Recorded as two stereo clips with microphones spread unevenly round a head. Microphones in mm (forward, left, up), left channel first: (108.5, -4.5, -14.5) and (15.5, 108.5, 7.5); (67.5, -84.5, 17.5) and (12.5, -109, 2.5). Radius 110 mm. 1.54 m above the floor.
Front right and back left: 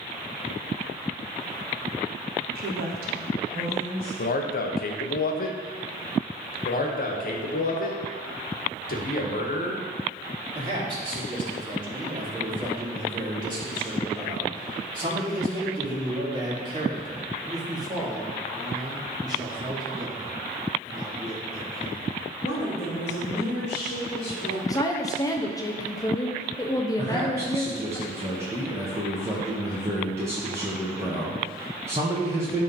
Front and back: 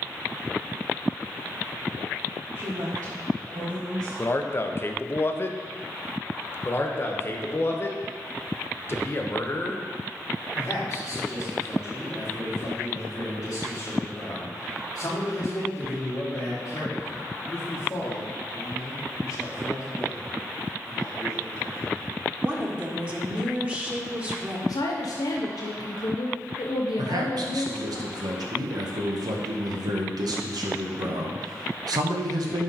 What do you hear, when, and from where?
2.5 s a woman speaking: 120° left, 1.6 m; by 4.1 s 175° left, 2 m
4.2 s a man speaking: 30° right, 0.8 m
6.7 s a man speaking: 25° right, 1.4 m
10.6 s a man speaking: 70° left, 3.5 m
17.5 s a man speaking: 65° left, 2.5 m
22.4 s a woman speaking: 85° right, 1.8 m
24.7 s a woman speaking: 20° left, 0.7 m
27.0 s a man speaking: 155° right, 1.3 m